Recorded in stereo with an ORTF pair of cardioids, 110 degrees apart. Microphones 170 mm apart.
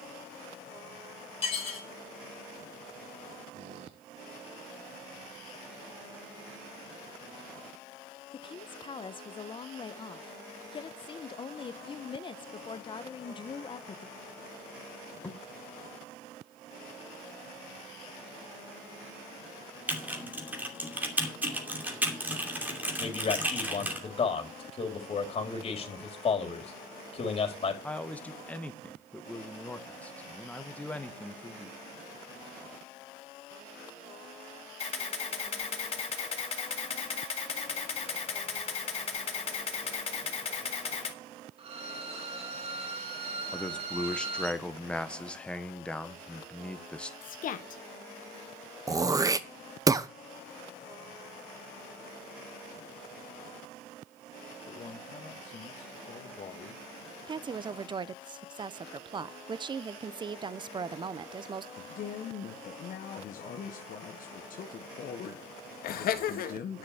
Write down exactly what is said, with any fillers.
The king's palace was a long way off, yet it seemed only a few minutes before Dotterine drew up with it. Maybe Rashid wanted the dog to kill before a congregation of his followers, killing us by... I always do anything that William York asks me, and I will do anything for you. Are those bluish, draggled masses hanging down from beneath this... Scat. Patsy was overjoyed at the success of her plot, which she had conceived on the spur of the moment, as most... Dim, but now his army's flags were tilted forward.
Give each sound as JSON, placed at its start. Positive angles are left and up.
{"t": 1.4, "sound": "dishes clattering", "azimuth_deg": 35, "distance_m": 3.0}
{"t": 3.5, "sound": "a squeak", "azimuth_deg": -50, "distance_m": 3.0}
{"t": 8.3, "sound": "a woman speaking", "azimuth_deg": 30, "distance_m": 1.1}
{"t": 15.2, "sound": "a thud", "azimuth_deg": 5, "distance_m": 3.5}
{"t": 19.9, "sound": "typing on a keyboard", "azimuth_deg": -10, "distance_m": 2.5}
{"t": 23.0, "sound": "a man speaking", "azimuth_deg": 35, "distance_m": 3.5}
{"t": 27.8, "sound": "a man speaking", "azimuth_deg": 10, "distance_m": 1.3}
{"t": 34.8, "sound": "a camera shutter", "azimuth_deg": 35, "distance_m": 3.5}
{"t": 41.6, "sound": "a violin", "azimuth_deg": -35, "distance_m": 1.9}
{"t": 43.5, "sound": "a man speaking", "azimuth_deg": 5, "distance_m": 1.5}
{"t": 47.2, "sound": "a woman speaking", "azimuth_deg": 55, "distance_m": 1.1}
{"t": 48.9, "sound": "throat clearing", "azimuth_deg": -20, "distance_m": 0.9}
{"t": 54.7, "sound": "a man speaking", "azimuth_deg": 40, "distance_m": 2.5}
{"t": 57.3, "sound": "a woman speaking", "azimuth_deg": -30, "distance_m": 0.7}
{"t": 61.8, "sound": "a man speaking", "azimuth_deg": 50, "distance_m": 1.5}
{"t": 65.8, "sound": "laughter", "azimuth_deg": 65, "distance_m": 1.9}